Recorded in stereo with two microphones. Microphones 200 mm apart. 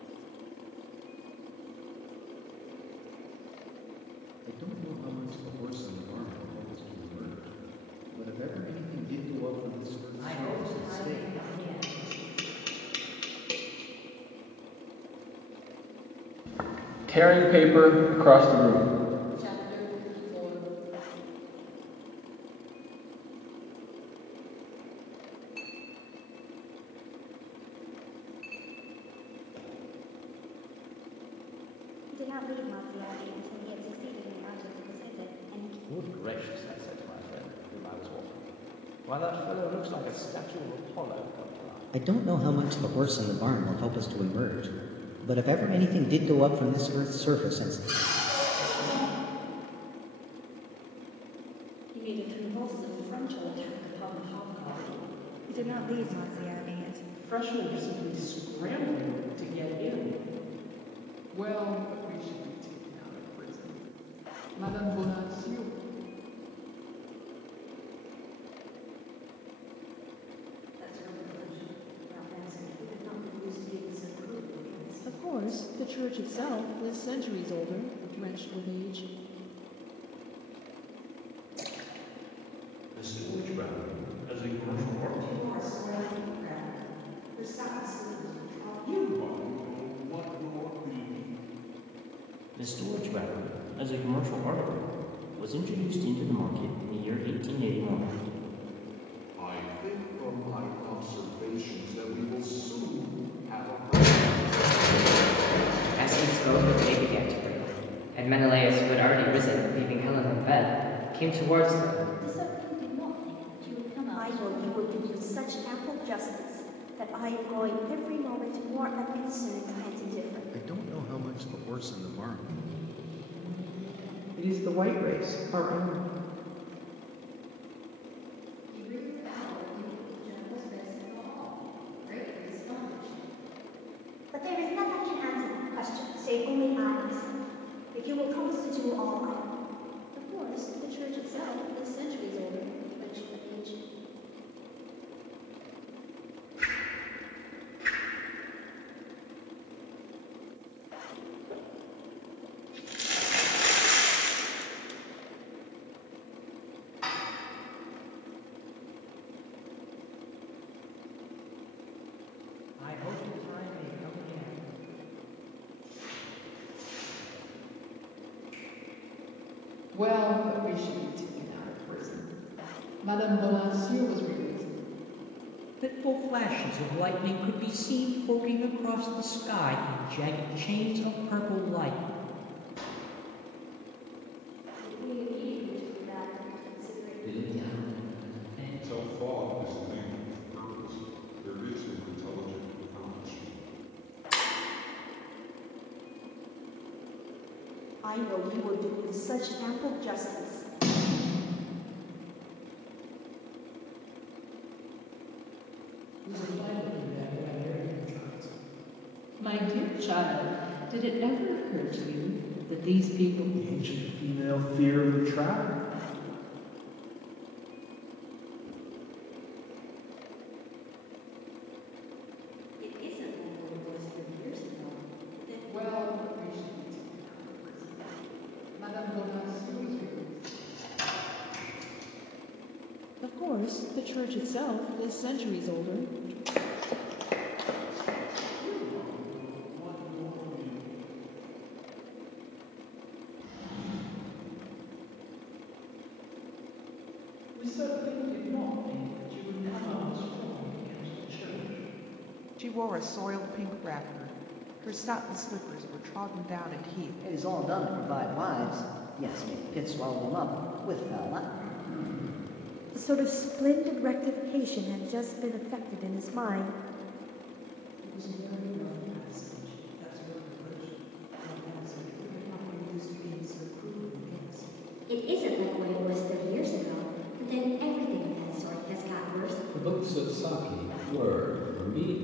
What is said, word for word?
I don't know how much the horse and the farmer hoped to emerge, but if ever anything did go up from the sur- I hope surface, it it's finally stayed. comes in. Tearing paper across the room. Chapter four. Do not leave, Marciati, until he had succeeded in your object of his visit, and... Good gracious, I said to my friend, whom I was walking with. Why, that fellow looks like a statue of Apollo come to life. I don't know how much the horse in the barn will help us to emerge, but if ever anything did go up from this Earth's surface and... He made a convulsive frontal attack upon the hobgoblin. Do not leave, Marciati. Freshmen are simply scrambling to get in. Well, but we should be taken out of prison. Madame Bonacieux. That's a revelation. Now, fancy, we did not refuse to give this approval against. Of course, the church itself is centuries older, drenched with age. The storage bathroom has a commercial part. You are slightly proud. The satin slippers of Charles. You might know what not be. The storage bathroom, as a commercial article, was introduced into the market in the year eighteen eighty-one. I think from my observations that we will soon have a As he spoke, the day began to break, and Menelaus, who had already risen, leaving Helen in bed, came towards them. Discipline did not think that you would come out. I know you will do him such ample justice that I am growing every moment more unconcerned and indifferent. I don't know how much the horse in the barn. It is the white race, our own. He breathed the power of the general's best in the hall. Greatly astonished. But there is none that can answer that question, save only I myself. If you will promise to do all I... Of course, the church itself is centuries older, drenched with age. I hope the time may come again. Well, but we should be taken out of prison. Madame Bonacieux was released. Fitful flashes of lightning could be seen floating across the sky in jagged chains of purple light. We immediately took that into consideration. Until thought is linked with purpose, there is no intelligent information. I know you will do him such ample justice. It was a fine looking man who had very good eyes. My dear child, did it ever occur to you that these people... The ancient female fear of the trap? It isn't like what it was thirty years ago. Then... Well, but we should be taken out of prison. Madame Bonacieux was released. Of course, the church itself is centuries older. We certainly did not think that you would come out strong against the church. She wore a soiled pink wrapper. Her satin slippers were trodden down and heaped. It is all done to provide wives. Yes, make Pitt swallow them up with foul Latin. A sort of splendid rectification had just been effected in his mind. It was a very rough passage. That's your impression. Now, fancy, we could not refuse to gain some approval against. It isn't like what it was thirty years ago. But then everything of that sort has got worse. The books of Saki were, indeed,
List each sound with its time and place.
4.5 s a man speaking: 30° right (ahead or behind), 0.9 m
10.2 s a man speaking: 25° left (ahead or behind), 3.5 m
11.8 s tapping: 20° left (ahead or behind), 0.9 m
16.5 s tearing paper: 10° right (ahead or behind), 0.7 m
19.4 s a woman speaking: 65° left (ahead or behind), 3.5 m
25.6 s a clink: centre (ahead or behind), 1.4 m
29.6 s a pop: 80° left, 1.7 m
32.1 s a woman speaking: 20° right (ahead or behind), 0.8 m
35.9 s a man speaking: 25° left (ahead or behind), 0.6 m
41.9 s a man speaking: 30° right (ahead or behind), 0.5 m
47.9 s a cupboard door: 15° right (ahead or behind), 3 m
51.9 s a woman speaking: 40° left (ahead or behind), 1.5 m
55.5 s a woman speaking: 40° right (ahead or behind), 0.6 m
57.1 s a woman speaking: 75° left (ahead or behind), 1.8 m
61.3 s a woman speaking: centre (ahead or behind), 1.0 m
64.7 s a squeak: 10° left (ahead or behind), 0.9 m
70.8 s a woman speaking: 10° right (ahead or behind), 1.9 m
75.0 s a woman speaking: 20° left (ahead or behind), 0.5 m
81.6 s a splash: 50° right (ahead or behind), 0.6 m
82.9 s a man speaking: 70° left (ahead or behind), 2.5 m
85.2 s a woman speaking: 55° right (ahead or behind), 2.5 m
88.8 s a man speaking: 30° left (ahead or behind), 1.5 m
92.6 s a man speaking: 25° right (ahead or behind), 1.0 m
99.4 s a man speaking: 40° left (ahead or behind), 2.0 m
103.9 s crushing: 55° left (ahead or behind), 0.6 m
106.0 s a man speaking: 45° left (ahead or behind), 1.3 m
112.2 s a woman speaking: 25° left (ahead or behind), 1.7 m
114.2 s a woman speaking: 10° right (ahead or behind), 1.2 m
120.5 s a man speaking: centre (ahead or behind), 0.7 m
122.5 s a microwave: 50° right (ahead or behind), 1.3 m
124.4 s a woman speaking: 30° right (ahead or behind), 0.6 m
128.7 s a woman speaking: 65° right (ahead or behind), 3.5 m
134.3 s a woman speaking: 15° right (ahead or behind), 2 m
140.2 s a woman speaking: 20° right (ahead or behind), 1.6 m
146.6 s a whoosh: 70° right (ahead or behind), 2.0 m
151.5 s crumpling: 70° right (ahead or behind), 0.9 m
157.0 s dishes clattering: 5° left (ahead or behind), 1.7 m
162.8 s a man speaking: 25° left (ahead or behind), 0.7 m
165.8 s tearing paper: 5° left (ahead or behind), 2.5 m
168.5 s a finger snap: 30° right (ahead or behind), 3.5 m
169.9 s a woman speaking: 35° right (ahead or behind), 1.2 m
175.8 s a man speaking: 45° left (ahead or behind), 0.7 m
182.8 s an explosion: 80° left, 2.5 m
184.8 s a woman speaking: 50° left (ahead or behind), 1.3 m
187.2 s a man speaking: 60° left (ahead or behind), 2.5 m
188.7 s a man speaking: 20° left (ahead or behind), 3 m
194.3 s breaking glass: 5° left (ahead or behind), 1.4 m
198.0 s a woman speaking: 20° left (ahead or behind), 1.0 m
200.8 s a snare drum: 40° left (ahead or behind), 1.9 m
206.2 s a man speaking: 15° left (ahead or behind), 2.5 m
209.4 s a woman speaking: 30° right (ahead or behind), 1.1 m
213.6 s a man speaking: 35° left (ahead or behind), 1.4 m
218.7 s a whoosh: 40° right (ahead or behind), 2.5 m
222.8 s a woman speaking: 45° left (ahead or behind), 1.7 m
225.7 s a woman speaking: 5° left (ahead or behind), 3.5 m
230.4 s a dropped coin: 55° left (ahead or behind), 1.3 m
233.2 s a woman speaking: 25° left (ahead or behind), 0.5 m
236.5 s running footsteps: centre (ahead or behind), 0.9 m; by 238.5 s 70° left (ahead or behind), 1.9 m
238.6 s a man speaking: 5° left (ahead or behind), 3.5 m
243.4 s a drawer: 40° right (ahead or behind), 3.5 m
247.6 s a woman speaking: 70° left (ahead or behind), 2.5 m
252.6 s a woman speaking: 5° right (ahead or behind), 0.5 m
257.2 s a man speaking: 5° right (ahead or behind), 0.9 m
261.5 s throat clearing: 70° left (ahead or behind), 3 m
262.9 s a woman speaking: 10° right (ahead or behind), 0.5 m
268.0 s a woman speaking: 65° left (ahead or behind), 3 m
270.0 s a woman speaking: 50° left (ahead or behind), 3 m
275.1 s a woman speaking: 55° right (ahead or behind), 1.6 m
279.7 s a man speaking: 35° right (ahead or behind), 1.0 m